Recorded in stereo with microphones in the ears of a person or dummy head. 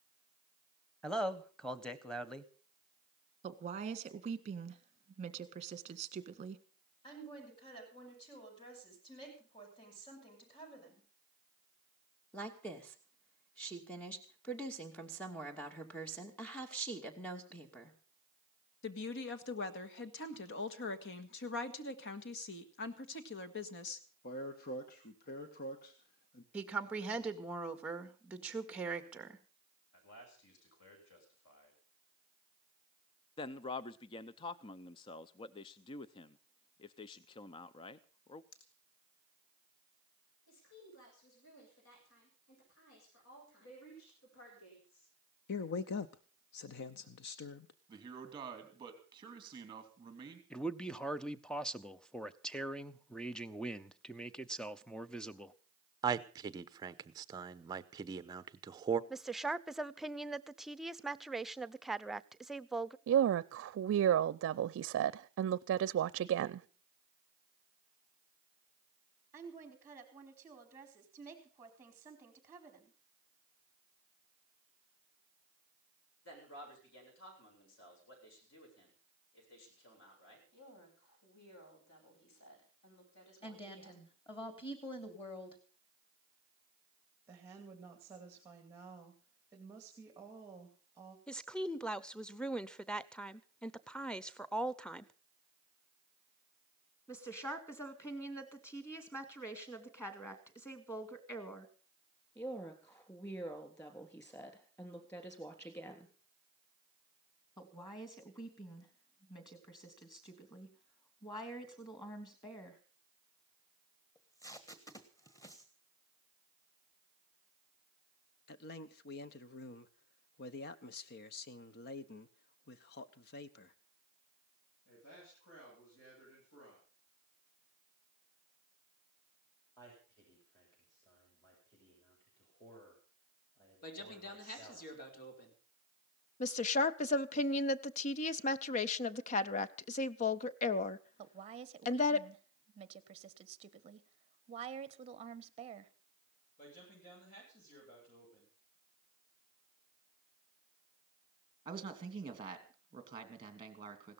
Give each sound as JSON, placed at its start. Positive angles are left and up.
{"t": 1.0, "sound": "a man speaking", "side_deg": 0, "distance_m": 1.1}
{"t": 3.4, "sound": "a woman speaking", "side_deg": -40, "distance_m": 1.6}
{"t": 7.0, "sound": "a woman speaking", "side_deg": 30, "distance_m": 9.5}
{"t": 12.3, "sound": "a woman speaking", "side_deg": 10, "distance_m": 2.5}
{"t": 18.8, "sound": "a woman speaking", "side_deg": 65, "distance_m": 1.6}
{"t": 24.2, "sound": "a man speaking", "side_deg": 55, "distance_m": 1.5}
{"t": 26.5, "sound": "a woman speaking", "side_deg": -5, "distance_m": 1.8}
{"t": 29.9, "sound": "a man speaking", "side_deg": 70, "distance_m": 7.0}
{"t": 33.4, "sound": "a man speaking", "side_deg": 30, "distance_m": 0.6}
{"t": 38.5, "sound": "a pop", "side_deg": 70, "distance_m": 2.5}
{"t": 40.5, "sound": "a woman speaking", "side_deg": 85, "distance_m": 7.5}
{"t": 43.6, "sound": "a woman speaking", "side_deg": 85, "distance_m": 5.0}
{"t": 45.5, "sound": "a man speaking", "side_deg": 60, "distance_m": 0.5}
{"t": 47.9, "sound": "a man speaking", "side_deg": -25, "distance_m": 2.5}
{"t": 50.5, "sound": "a man speaking", "side_deg": 10, "distance_m": 0.8}
{"t": 56.0, "sound": "a man speaking", "side_deg": -20, "distance_m": 0.9}
{"t": 59.1, "sound": "a woman speaking", "side_deg": -5, "distance_m": 0.5}
{"t": 63.1, "sound": "a woman speaking", "side_deg": -70, "distance_m": 0.5}
{"t": 69.3, "sound": "a woman speaking", "side_deg": -15, "distance_m": 4.5}
{"t": 76.2, "sound": "a man speaking", "side_deg": 75, "distance_m": 8.0}
{"t": 80.5, "sound": "a woman speaking", "side_deg": 70, "distance_m": 9.0}
{"t": 83.4, "sound": "a woman speaking", "side_deg": 25, "distance_m": 2.5}
{"t": 87.3, "sound": "a woman speaking", "side_deg": -15, "distance_m": 2.5}
{"t": 91.3, "sound": "a woman speaking", "side_deg": 5, "distance_m": 0.7}
{"t": 97.1, "sound": "a woman speaking", "side_deg": 15, "distance_m": 2.0}
{"t": 102.3, "sound": "a woman speaking", "side_deg": 15, "distance_m": 3.0}
{"t": 107.6, "sound": "a woman speaking", "side_deg": 20, "distance_m": 3.0}
{"t": 114.2, "sound": "tape being pulled", "side_deg": 15, "distance_m": 1.5}
{"t": 118.5, "sound": "a man speaking", "side_deg": 60, "distance_m": 1.1}
{"t": 124.8, "sound": "a man speaking", "side_deg": 90, "distance_m": 10.0}
{"t": 129.8, "sound": "a man speaking", "side_deg": 25, "distance_m": 6.5}
{"t": 133.8, "sound": "a man speaking", "side_deg": 55, "distance_m": 5.0}
{"t": 136.4, "sound": "a woman speaking", "side_deg": 40, "distance_m": 0.7}
{"t": 141.2, "sound": "a woman speaking", "side_deg": -35, "distance_m": 1.1}
{"t": 146.6, "sound": "a man speaking", "side_deg": 45, "distance_m": 9.0}
{"t": 151.7, "sound": "a man speaking", "side_deg": -25, "distance_m": 2.5}